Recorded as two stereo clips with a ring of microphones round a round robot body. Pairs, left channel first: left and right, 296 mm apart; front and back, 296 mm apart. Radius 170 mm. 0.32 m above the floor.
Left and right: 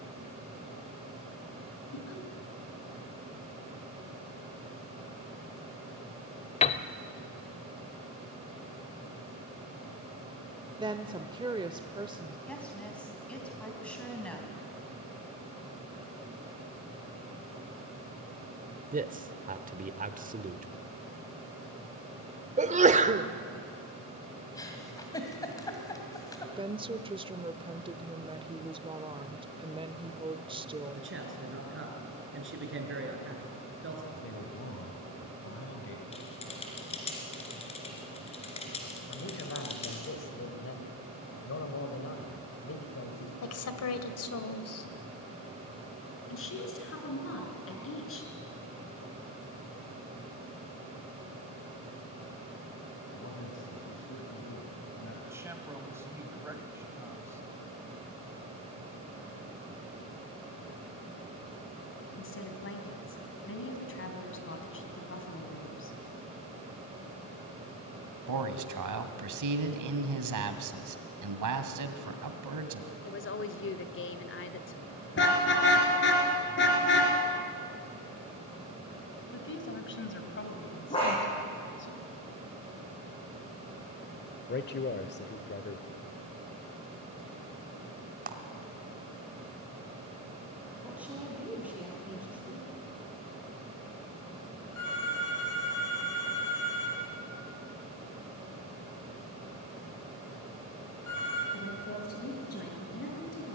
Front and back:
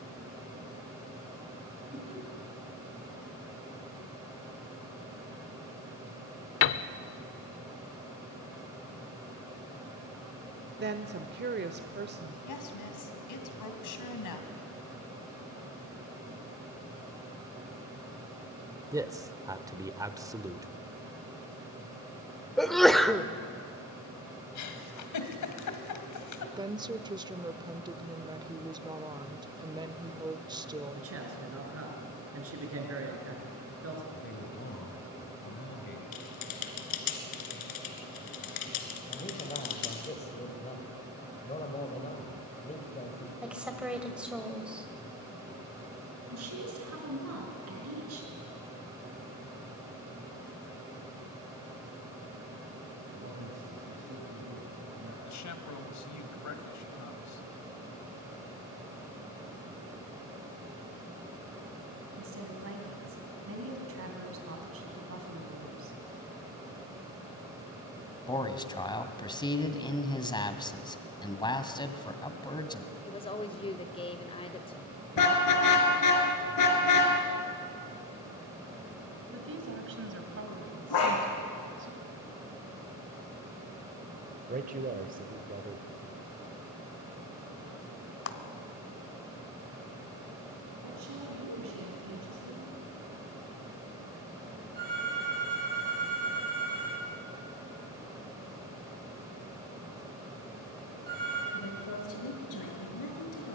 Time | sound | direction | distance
1.9 | laughter | 110° left | 2.5 m
6.6 | a piano | 25° left | 0.7 m
10.8 | a woman speaking | 155° right | 1.0 m
12.5 | a woman speaking | 5° left | 3 m
18.9 | a man speaking | 110° right | 1.1 m
22.6 | a sneeze | 85° right | 1.0 m
24.6 | a giggle | 10° left | 2.0 m
26.6 | a woman speaking | 130° right | 0.9 m
30.9 | a man speaking | 140° right | 5.5 m
34.1 | a man speaking | 50° left | 1.8 m
36.1 | typing on a keyboard | 15° left | 2 m
39.1 | a man speaking | 65° left | 2 m
43.4 | a woman speaking | 95° left | 2 m
46.3 | a woman speaking | 135° left | 5 m
53.1 | a man speaking | 130° left | 2.5 m
55.2 | a man speaking | 10° right | 1.8 m
62.1 | a woman speaking | 135° left | 3.5 m
68.3 | a man speaking | 75° right | 2 m
73.0 | a woman speaking | 65° left | 1.3 m
75.2 | a car horn | 35° left | 3.5 m
79.3 | a woman speaking | 135° left | 3 m
80.9 | a dog barking | 15° left | 6.5 m
84.5 | a man speaking | 130° left | 1.1 m
88.3 | a clap | 35° right | 1.4 m
90.8 | a woman speaking | 175° right | 7.5 m
94.8 | a phone ringing | 120° left | 9.5 m
101.5 | a woman speaking | 25° left | 6 m